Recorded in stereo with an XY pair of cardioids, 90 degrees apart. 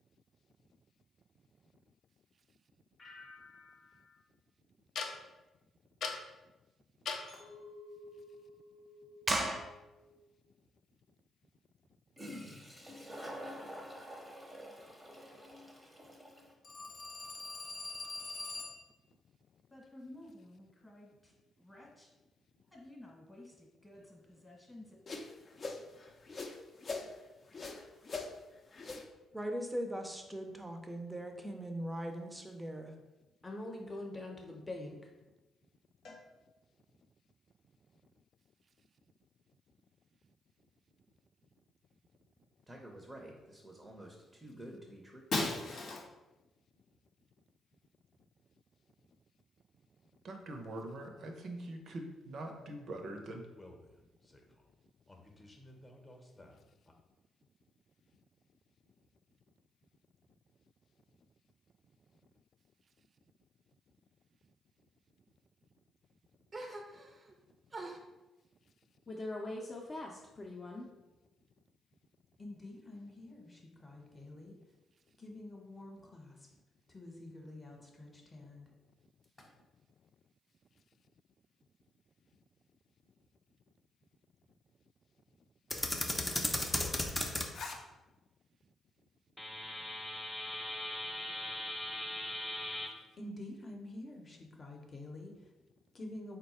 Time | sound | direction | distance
3.0 | a bell | 25° left | 0.7 m
5.0 | ticking | 65° left | 0.5 m
7.3 | a clink | 70° left | 0.9 m
9.3 | a clap | 35° right | 0.6 m
12.2 | a toilet flushing | 20° right | 0.7 m
16.6 | a phone ringing | 55° left | 0.9 m
19.7 | a woman speaking | 5° left | 1.1 m
25.1 | a whoosh | 35° left | 0.5 m
29.3 | a woman speaking | 20° right | 0.6 m
33.4 | a woman speaking | 15° left | 0.8 m
36.0 | a cowbell | 65° left | 0.8 m
42.7 | a man speaking | 20° right | 0.6 m
45.3 | breaking glass | 60° left | 0.9 m
50.2 | a man speaking | 70° right | 0.6 m
53.5 | a man speaking | 10° left | 0.8 m
66.5 | a gasp | 40° right | 0.5 m
69.1 | a woman speaking | 25° left | 0.6 m
72.4 | a woman speaking | 20° left | 1.0 m
79.2 | a splash | 20° left | 1.0 m
85.7 | typing on a keyboard | 5° left | 0.5 m
87.5 | a zipper | 55° left | 0.5 m
89.4 | a buzzer | straight ahead | 0.5 m
93.2 | a woman speaking | 30° left | 0.7 m